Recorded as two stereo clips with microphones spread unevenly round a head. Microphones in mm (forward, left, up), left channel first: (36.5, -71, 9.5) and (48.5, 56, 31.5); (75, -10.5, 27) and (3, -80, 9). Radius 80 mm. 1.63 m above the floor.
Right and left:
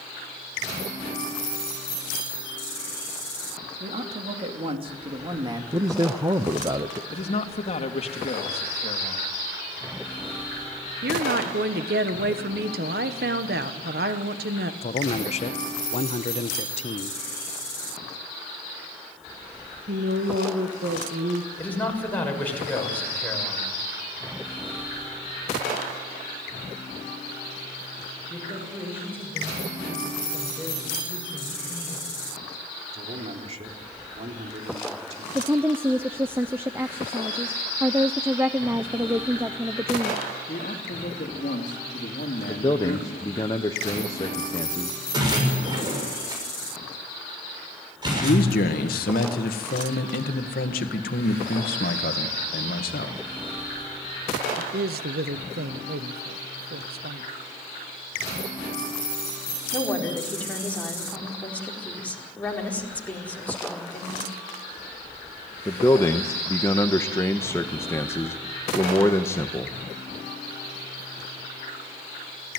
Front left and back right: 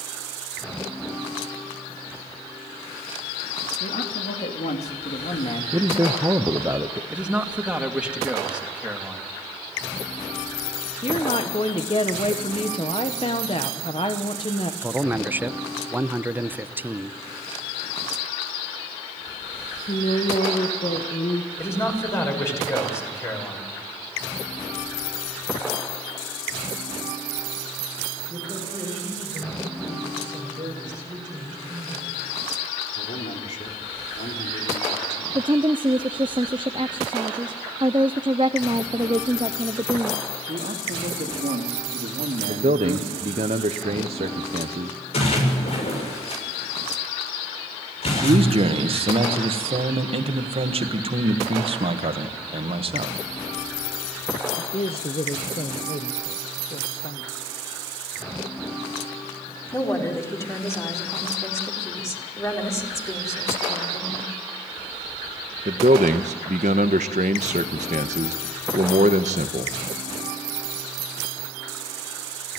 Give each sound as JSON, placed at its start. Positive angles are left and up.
{"t": 3.8, "sound": "a man speaking", "azimuth_deg": 50, "distance_m": 3.0}
{"t": 5.7, "sound": "a man speaking", "azimuth_deg": 155, "distance_m": 0.9}
{"t": 7.1, "sound": "a man speaking", "azimuth_deg": -55, "distance_m": 3.0}
{"t": 11.0, "sound": "a woman speaking", "azimuth_deg": 105, "distance_m": 1.3}
{"t": 14.8, "sound": "a man speaking", "azimuth_deg": -60, "distance_m": 0.8}
{"t": 19.9, "sound": "a woman speaking", "azimuth_deg": 90, "distance_m": 1.9}
{"t": 21.6, "sound": "a man speaking", "azimuth_deg": -15, "distance_m": 6.5}
{"t": 28.3, "sound": "a woman speaking", "azimuth_deg": 165, "distance_m": 7.5}
{"t": 32.9, "sound": "a man speaking", "azimuth_deg": 45, "distance_m": 4.0}
{"t": 35.4, "sound": "a woman speaking", "azimuth_deg": 160, "distance_m": 0.5}
{"t": 40.5, "sound": "a man speaking", "azimuth_deg": -135, "distance_m": 2.5}
{"t": 42.5, "sound": "a man speaking", "azimuth_deg": -160, "distance_m": 1.1}
{"t": 45.1, "sound": "a splash", "azimuth_deg": 30, "distance_m": 7.5}
{"t": 48.2, "sound": "a man speaking", "azimuth_deg": -110, "distance_m": 1.8}
{"t": 54.6, "sound": "a man speaking", "azimuth_deg": 100, "distance_m": 0.8}
{"t": 59.7, "sound": "a woman speaking", "azimuth_deg": -15, "distance_m": 4.5}
{"t": 65.7, "sound": "a man speaking", "azimuth_deg": -175, "distance_m": 1.1}